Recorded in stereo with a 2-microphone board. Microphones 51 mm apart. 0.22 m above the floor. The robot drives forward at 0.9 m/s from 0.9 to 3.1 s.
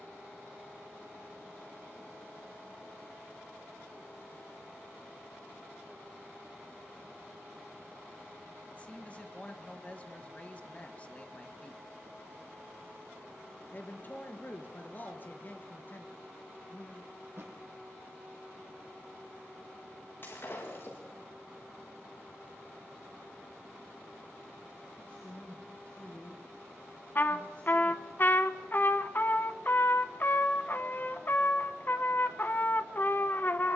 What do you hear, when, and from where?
8.7 s a man speaking: 25° left (ahead or behind), 1.4 m
13.7 s a man speaking: 40° left (ahead or behind), 3.5 m
17.2 s a thud: 50° right (ahead or behind), 4.5 m
20.2 s breaking glass: 45° left (ahead or behind), 7 m
24.9 s a woman speaking: 30° left (ahead or behind), 6 m
27.1 s a trumpet: 45° left (ahead or behind), 1.0 m